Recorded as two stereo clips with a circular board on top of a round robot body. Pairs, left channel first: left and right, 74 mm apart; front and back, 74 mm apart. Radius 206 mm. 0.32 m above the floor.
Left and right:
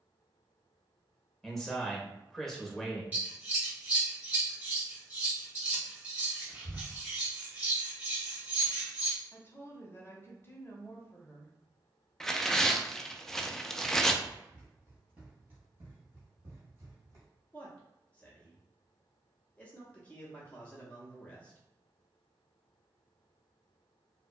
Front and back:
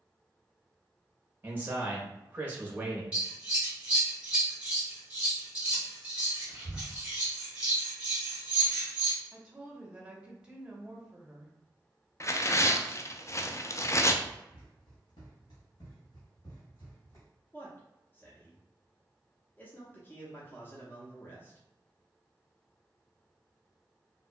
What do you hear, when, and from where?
1.4 s a man speaking: 175° left, 0.9 m
3.1 s scissors: 130° right, 1.5 m
9.3 s a woman speaking: 110° left, 0.9 m
12.2 s tearing paper: 10° left, 0.5 m
14.2 s running footsteps: 30° left, 0.5 m; by 17.3 s 45° right, 1.7 m
17.5 s a man speaking: 35° left, 0.9 m